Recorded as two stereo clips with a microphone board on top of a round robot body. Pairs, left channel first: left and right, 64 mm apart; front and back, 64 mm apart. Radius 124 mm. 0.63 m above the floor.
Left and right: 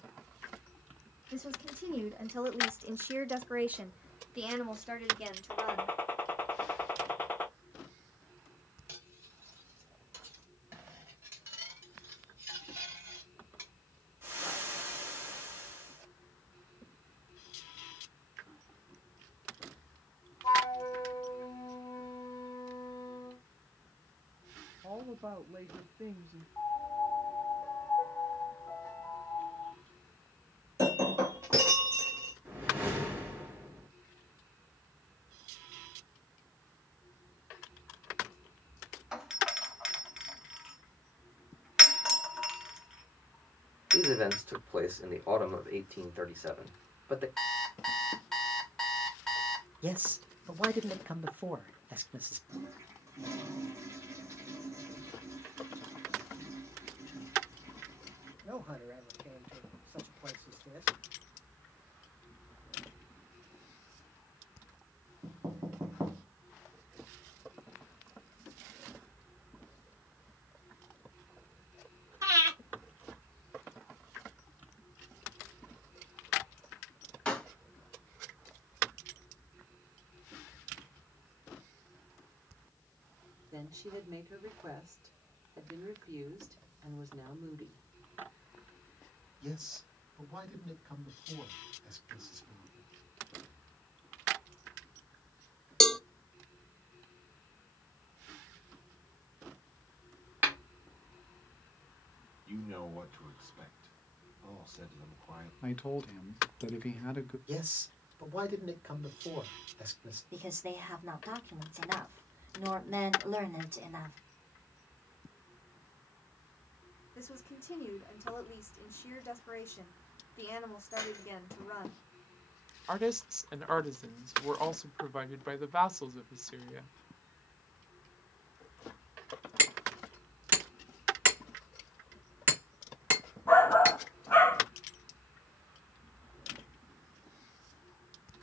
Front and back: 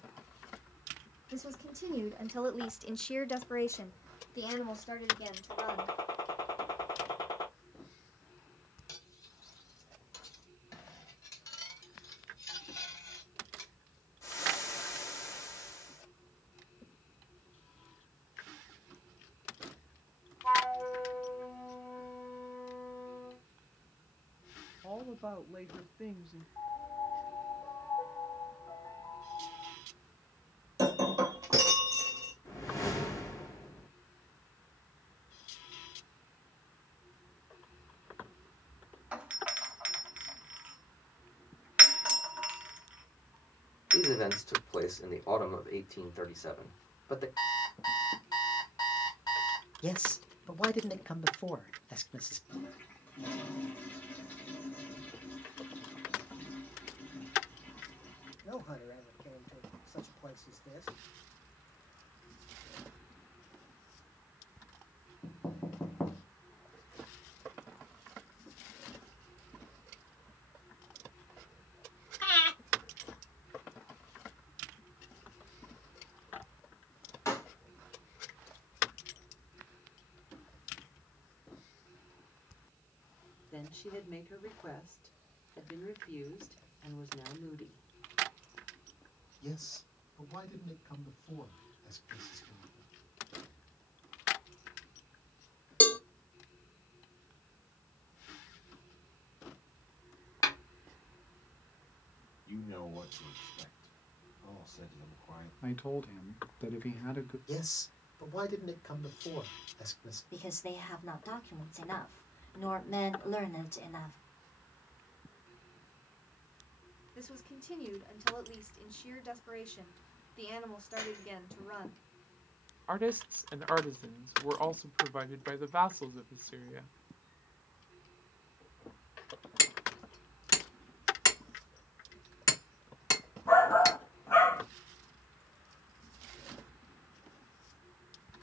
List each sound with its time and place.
1.3 s a woman speaking: 155° right, 1.1 m; by 6.0 s 5° right, 1.8 m
5.5 s a gunshot: 25° left, 0.6 m
8.9 s cutlery clinking: 40° right, 1.6 m
14.2 s frying: 35° right, 1.4 m
20.4 s a flute: 70° left, 0.9 m
24.8 s a woman speaking: 100° right, 0.7 m
26.6 s a piano: 35° left, 0.8 m
30.8 s breaking glass: 150° right, 0.9 m
32.5 s a whoosh: 30° right, 2 m
39.1 s a doorbell: 155° right, 1.0 m
43.9 s a man speaking: 30° right, 2.0 m
47.4 s an alarm clock: 10° left, 1.0 m
49.8 s a man speaking: 55° right, 0.9 m
52.5 s a toilet flushing: 60° right, 1.3 m
58.4 s a man speaking: 30° right, 1.3 m
65.2 s knocking: 70° right, 1.5 m
72.2 s breathing: 55° right, 2.5 m
77.2 s a pop: 15° left, 1.8 m
83.5 s a woman speaking: 60° right, 2 m
89.4 s a man speaking: 10° right, 2.5 m
95.8 s a cowbell: 20° left, 0.7 m
100.4 s a snare drum: 30° right, 1.7 m
102.5 s a man speaking: 25° right, 1.6 m
105.6 s a man speaking: 35° left, 0.8 m
107.5 s a man speaking: 30° right, 2 m
110.3 s a woman speaking: 45° right, 1.7 m
117.2 s a woman speaking: 65° left, 1.3 m
120.9 s keys jangling: 45° left, 1.1 m
122.9 s a woman speaking: 160° right, 0.5 m
129.6 s hammering: 30° right, 1.7 m
133.5 s a shout: 40° left, 0.8 m